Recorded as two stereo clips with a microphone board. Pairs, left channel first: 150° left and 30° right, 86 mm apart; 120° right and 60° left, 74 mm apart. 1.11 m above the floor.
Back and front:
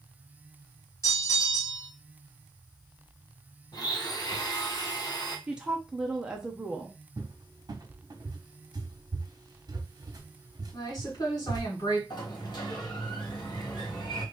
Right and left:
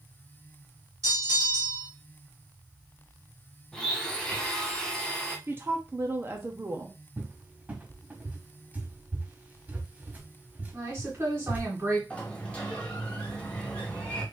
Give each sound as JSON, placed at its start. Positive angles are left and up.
{"t": 1.0, "sound": "a bell", "azimuth_deg": 95, "distance_m": 1.7}
{"t": 3.7, "sound": "a blender", "azimuth_deg": 165, "distance_m": 0.9}
{"t": 5.5, "sound": "a woman speaking", "azimuth_deg": 45, "distance_m": 0.7}
{"t": 7.2, "sound": "a cupboard door", "azimuth_deg": 0, "distance_m": 1.0}
{"t": 10.7, "sound": "a woman speaking", "azimuth_deg": 125, "distance_m": 2.0}
{"t": 12.1, "sound": "a sliding door", "azimuth_deg": 165, "distance_m": 1.4}